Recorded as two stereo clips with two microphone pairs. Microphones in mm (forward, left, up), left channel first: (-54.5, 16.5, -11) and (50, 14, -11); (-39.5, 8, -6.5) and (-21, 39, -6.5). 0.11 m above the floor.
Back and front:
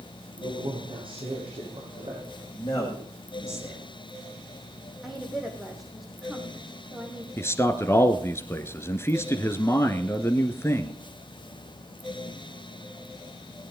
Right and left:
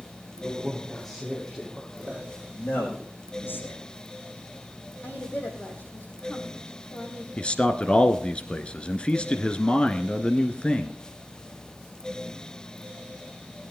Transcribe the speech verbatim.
They wouldn't have served you for that. No, he said. I ate a bit of lunch. Come, so I need... He stopped at all of these places and feasted his mind on the new thing.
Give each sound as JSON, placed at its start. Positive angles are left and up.
{"t": 0.4, "sound": "a man speaking", "azimuth_deg": -35, "distance_m": 5.0}
{"t": 2.5, "sound": "a man speaking", "azimuth_deg": -120, "distance_m": 6.0}
{"t": 5.0, "sound": "a woman speaking", "azimuth_deg": -90, "distance_m": 4.0}
{"t": 7.4, "sound": "a man speaking", "azimuth_deg": -145, "distance_m": 1.2}